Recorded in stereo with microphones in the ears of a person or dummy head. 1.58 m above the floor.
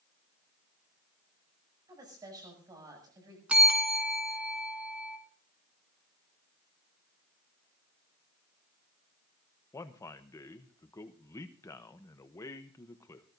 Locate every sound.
1.9 s a woman speaking: 20° right (ahead or behind), 7.5 m
3.5 s a bell: 10° right (ahead or behind), 4 m
9.7 s a man speaking: 15° left (ahead or behind), 0.9 m